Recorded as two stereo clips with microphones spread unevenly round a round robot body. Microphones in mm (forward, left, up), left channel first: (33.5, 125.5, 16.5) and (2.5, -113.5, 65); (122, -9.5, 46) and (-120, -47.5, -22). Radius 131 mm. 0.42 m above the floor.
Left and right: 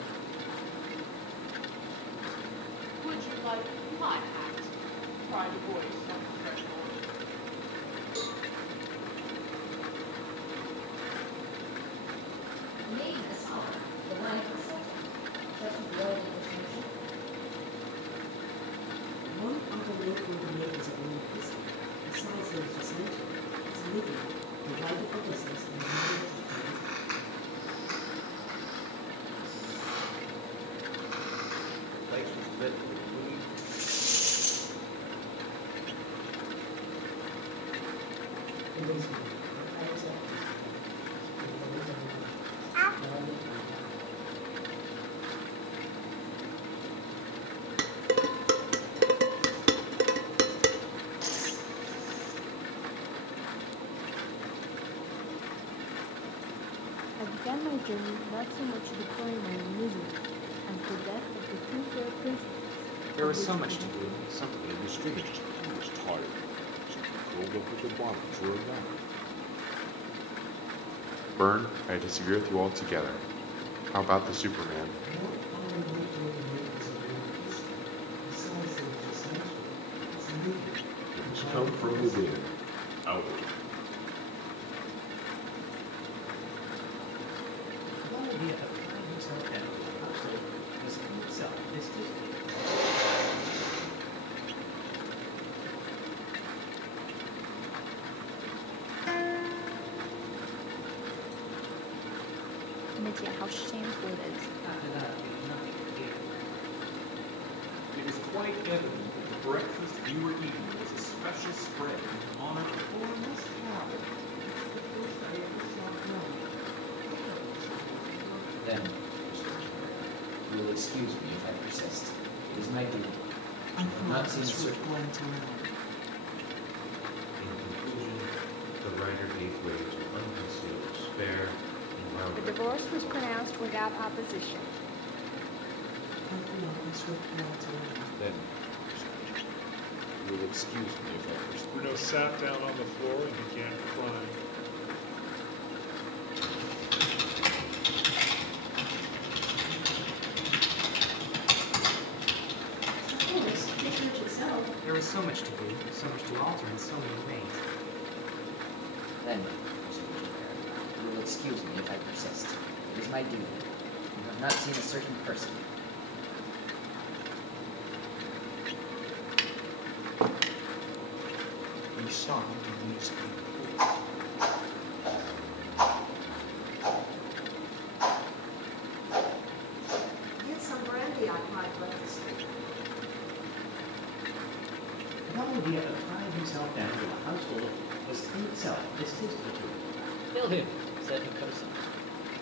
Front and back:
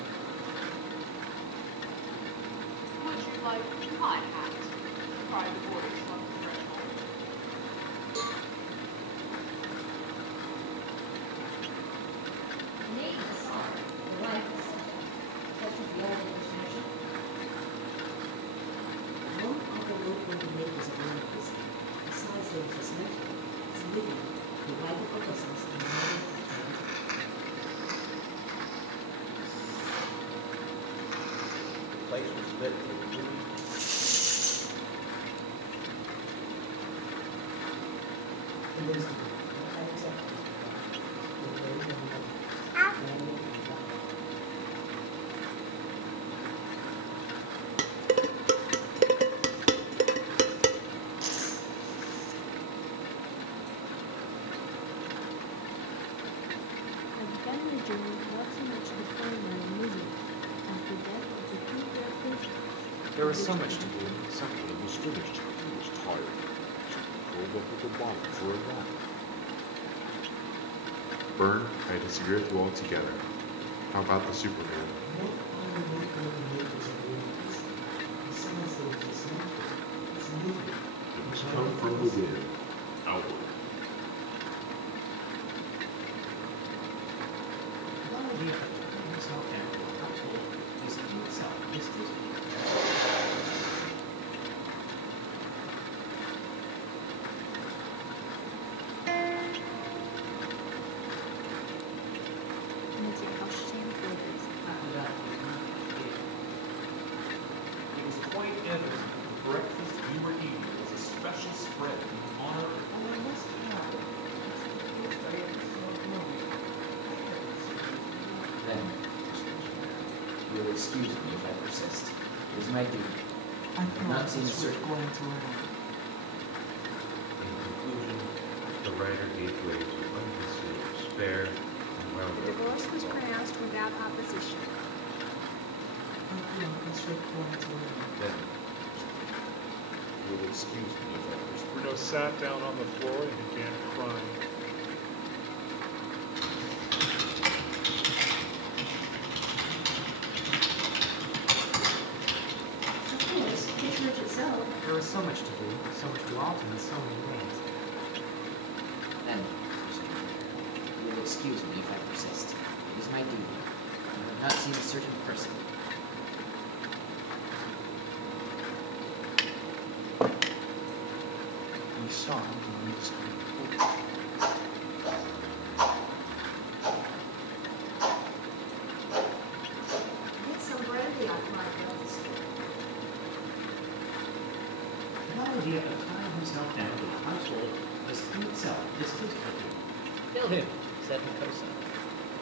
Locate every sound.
3.0 s a woman speaking: 165° right, 3 m
8.2 s a cowbell: 170° right, 3 m
12.9 s a woman speaking: straight behind, 6.5 m
19.3 s a woman speaking: 165° right, 5 m
25.8 s a squeak: 160° right, 8.5 m
31.9 s a man speaking: 80° right, 2 m
33.6 s a rattle: 175° left, 3.5 m
38.8 s a man speaking: 130° right, 8.5 m
42.7 s a child speaking: 100° right, 0.8 m
47.8 s dishes clattering: 145° right, 0.6 m
51.2 s a dropped coin: 175° left, 6.5 m
57.2 s a woman speaking: 40° left, 0.8 m
63.2 s a man speaking: 175° right, 1.4 m
64.6 s a man speaking: 55° right, 0.7 m
71.4 s a man speaking: 15° left, 1.0 m
75.0 s a woman speaking: 130° right, 8 m
81.1 s a man speaking: 170° right, 3 m
88.0 s a man speaking: 150° right, 6.5 m
92.5 s a sliding door: 165° right, 7 m
99.1 s a guitar: 175° left, 1.4 m
103.0 s a woman speaking: 15° left, 0.7 m
104.6 s a man speaking: 145° left, 3 m
107.9 s a man speaking: straight behind, 6 m
112.9 s a woman speaking: straight behind, 6 m
118.6 s a man speaking: 130° right, 6.5 m
123.8 s a woman speaking: 110° left, 2 m
127.4 s a man speaking: 150° left, 4 m
132.3 s a woman speaking: 25° left, 0.8 m
136.3 s a woman speaking: 160° right, 8.5 m
138.2 s a man speaking: 70° left, 1.1 m
141.7 s a man speaking: 115° left, 1.1 m
146.4 s typing on a keyboard: 150° left, 4 m
153.1 s a woman speaking: 120° right, 6 m
154.8 s a man speaking: 100° left, 2.0 m
159.2 s a man speaking: straight behind, 2.5 m
164.5 s crumpling: 155° right, 4.5 m
169.4 s tapping: 90° right, 0.9 m
172.0 s a man speaking: 130° left, 1.3 m
173.8 s a whoosh: 165° left, 3 m
180.4 s a woman speaking: 170° left, 5.5 m
185.3 s a man speaking: 175° right, 3.5 m
190.3 s a man speaking: 160° right, 1.3 m